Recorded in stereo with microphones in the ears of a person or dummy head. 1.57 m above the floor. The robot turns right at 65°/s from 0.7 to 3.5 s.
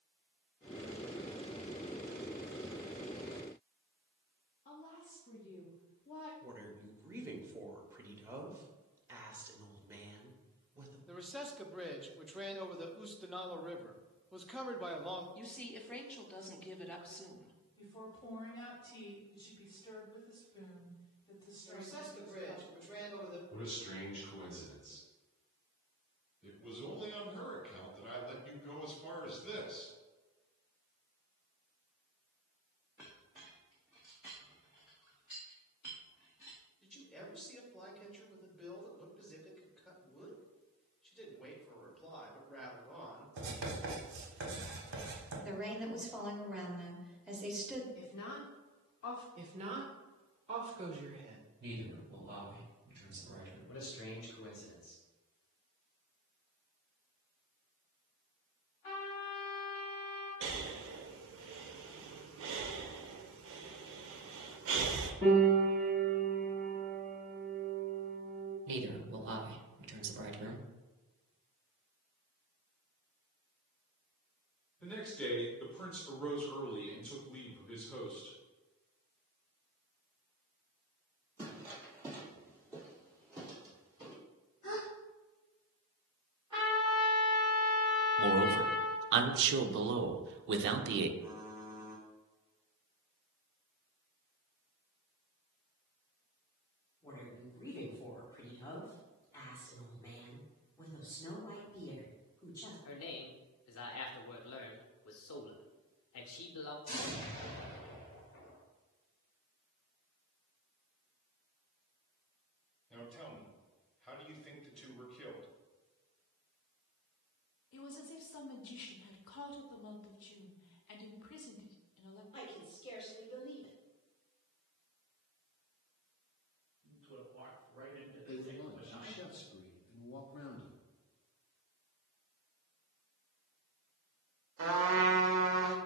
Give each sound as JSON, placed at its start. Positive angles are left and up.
{"t": 4.7, "sound": "a woman speaking", "side_deg": 25, "distance_m": 0.6}
{"t": 6.4, "sound": "a woman speaking", "side_deg": -15, "distance_m": 0.8}
{"t": 11.1, "sound": "a man speaking", "side_deg": 0, "distance_m": 0.6}
{"t": 15.3, "sound": "a woman speaking", "side_deg": 5, "distance_m": 0.6}
{"t": 17.8, "sound": "a woman speaking", "side_deg": 25, "distance_m": 1.1}
{"t": 21.7, "sound": "a man speaking", "side_deg": 5, "distance_m": 1.4}
{"t": 23.5, "sound": "a man speaking", "side_deg": 30, "distance_m": 1.2}
{"t": 26.4, "sound": "a man speaking", "side_deg": 5, "distance_m": 1.8}
{"t": 33.0, "sound": "a clink", "side_deg": -5, "distance_m": 0.5}
{"t": 36.8, "sound": "a man speaking", "side_deg": 5, "distance_m": 1.3}
{"t": 43.4, "sound": "writing", "side_deg": -70, "distance_m": 1.2}
{"t": 45.5, "sound": "a woman speaking", "side_deg": -5, "distance_m": 1.1}
{"t": 48.0, "sound": "a woman speaking", "side_deg": 55, "distance_m": 0.9}
{"t": 49.4, "sound": "a woman speaking", "side_deg": -35, "distance_m": 0.7}
{"t": 51.6, "sound": "a man speaking", "side_deg": -55, "distance_m": 1.8}
{"t": 53.7, "sound": "a man speaking", "side_deg": 70, "distance_m": 0.8}
{"t": 58.8, "sound": "a trumpet", "side_deg": 30, "distance_m": 1.3}
{"t": 60.4, "sound": "breathing", "side_deg": -65, "distance_m": 0.6}
{"t": 65.2, "sound": "a piano", "side_deg": -15, "distance_m": 1.8}
{"t": 68.7, "sound": "a man speaking", "side_deg": -65, "distance_m": 0.8}
{"t": 74.8, "sound": "a man speaking", "side_deg": 5, "distance_m": 0.7}
{"t": 81.4, "sound": "footsteps", "side_deg": -20, "distance_m": 1.7}
{"t": 84.6, "sound": "a gasp", "side_deg": 35, "distance_m": 1.5}
{"t": 86.5, "sound": "a trumpet", "side_deg": -10, "distance_m": 1.0}
{"t": 88.2, "sound": "a man speaking", "side_deg": -60, "distance_m": 0.6}
{"t": 91.2, "sound": "typing on a keyboard", "side_deg": 10, "distance_m": 1.9}
{"t": 97.0, "sound": "a woman speaking", "side_deg": 15, "distance_m": 1.0}
{"t": 102.8, "sound": "a man speaking", "side_deg": 85, "distance_m": 0.6}
{"t": 106.9, "sound": "an explosion", "side_deg": 40, "distance_m": 1.0}
{"t": 112.9, "sound": "a man speaking", "side_deg": 5, "distance_m": 1.6}
{"t": 117.7, "sound": "a woman speaking", "side_deg": 65, "distance_m": 0.7}
{"t": 122.3, "sound": "a woman speaking", "side_deg": 30, "distance_m": 1.1}
{"t": 126.8, "sound": "a man speaking", "side_deg": -35, "distance_m": 1.4}
{"t": 128.3, "sound": "a man speaking", "side_deg": 50, "distance_m": 0.5}
{"t": 134.6, "sound": "a trumpet", "side_deg": -70, "distance_m": 0.8}